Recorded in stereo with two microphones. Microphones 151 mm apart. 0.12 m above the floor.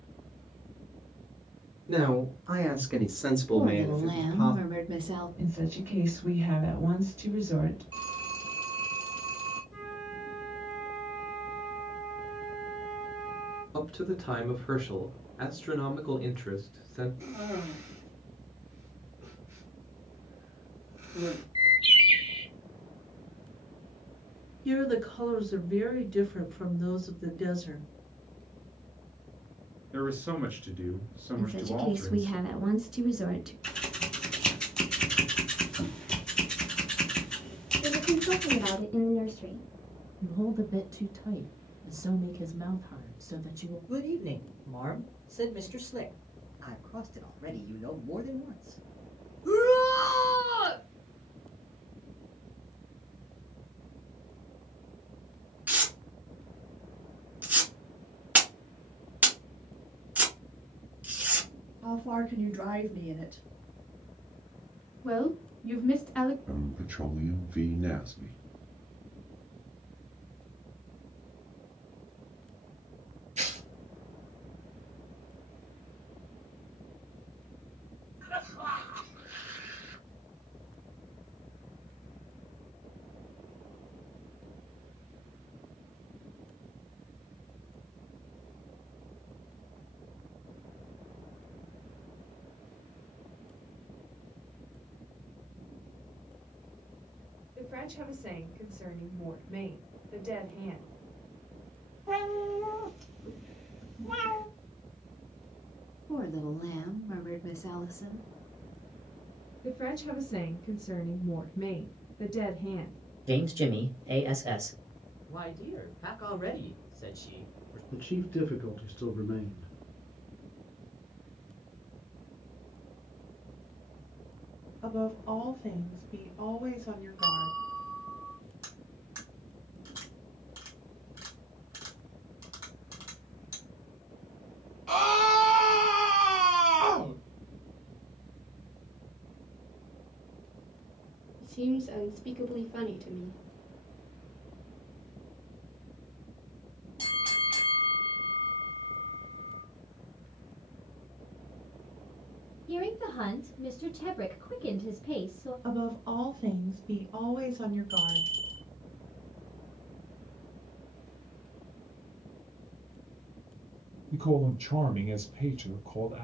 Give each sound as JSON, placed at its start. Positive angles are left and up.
{"t": 1.9, "sound": "a man speaking", "side_deg": -35, "distance_m": 1.4}
{"t": 3.5, "sound": "a woman speaking", "side_deg": -35, "distance_m": 1.3}
{"t": 5.4, "sound": "a woman speaking", "side_deg": -15, "distance_m": 2.5}
{"t": 7.9, "sound": "a phone ringing", "side_deg": -35, "distance_m": 1.8}
{"t": 9.7, "sound": "a flute", "side_deg": -5, "distance_m": 1.0}
{"t": 13.7, "sound": "a man speaking", "side_deg": 5, "distance_m": 1.3}
{"t": 17.2, "sound": "a cough", "side_deg": -20, "distance_m": 2.0}
{"t": 21.6, "sound": "a bird", "side_deg": 40, "distance_m": 0.7}
{"t": 24.6, "sound": "a woman speaking", "side_deg": 0, "distance_m": 1.5}
{"t": 29.9, "sound": "a man speaking", "side_deg": -15, "distance_m": 1.5}
{"t": 31.4, "sound": "a woman speaking", "side_deg": -5, "distance_m": 1.2}
{"t": 33.6, "sound": "scissors", "side_deg": 5, "distance_m": 1.2}
{"t": 37.8, "sound": "a woman speaking", "side_deg": 15, "distance_m": 1.6}
{"t": 40.2, "sound": "a woman speaking", "side_deg": -20, "distance_m": 1.2}
{"t": 43.9, "sound": "a man speaking", "side_deg": -20, "distance_m": 1.9}
{"t": 46.6, "sound": "a man speaking", "side_deg": -20, "distance_m": 1.3}
{"t": 49.5, "sound": "a shout", "side_deg": 20, "distance_m": 1.1}
{"t": 55.7, "sound": "tearing paper", "side_deg": -10, "distance_m": 1.3}
{"t": 61.8, "sound": "a woman speaking", "side_deg": -15, "distance_m": 2.0}
{"t": 65.0, "sound": "a woman speaking", "side_deg": 5, "distance_m": 1.1}
{"t": 66.5, "sound": "a man speaking", "side_deg": -10, "distance_m": 1.5}
{"t": 73.4, "sound": "tearing paper", "side_deg": -50, "distance_m": 0.8}
{"t": 78.2, "sound": "a cough", "side_deg": -15, "distance_m": 1.1}
{"t": 97.6, "sound": "a woman speaking", "side_deg": -5, "distance_m": 3.0}
{"t": 102.1, "sound": "a cat meowing", "side_deg": 0, "distance_m": 1.6}
{"t": 106.1, "sound": "a woman speaking", "side_deg": 20, "distance_m": 1.1}
{"t": 109.6, "sound": "a woman speaking", "side_deg": 30, "distance_m": 1.8}
{"t": 113.3, "sound": "a man speaking", "side_deg": -20, "distance_m": 2.0}
{"t": 115.3, "sound": "a man speaking", "side_deg": 25, "distance_m": 1.2}
{"t": 117.9, "sound": "a man speaking", "side_deg": 15, "distance_m": 1.2}
{"t": 124.8, "sound": "a woman speaking", "side_deg": 10, "distance_m": 2.0}
{"t": 127.2, "sound": "a bell", "side_deg": -25, "distance_m": 0.6}
{"t": 128.6, "sound": "cutlery clinking", "side_deg": -20, "distance_m": 2.5}
{"t": 134.9, "sound": "a scream", "side_deg": 0, "distance_m": 2.0}
{"t": 141.4, "sound": "a woman speaking", "side_deg": 5, "distance_m": 2.5}
{"t": 147.0, "sound": "a bell", "side_deg": 10, "distance_m": 3.0}
{"t": 152.7, "sound": "a woman speaking", "side_deg": 25, "distance_m": 1.7}
{"t": 155.6, "sound": "a woman speaking", "side_deg": -30, "distance_m": 1.9}
{"t": 157.9, "sound": "a bell", "side_deg": -15, "distance_m": 2.0}
{"t": 164.1, "sound": "a man speaking", "side_deg": -45, "distance_m": 1.6}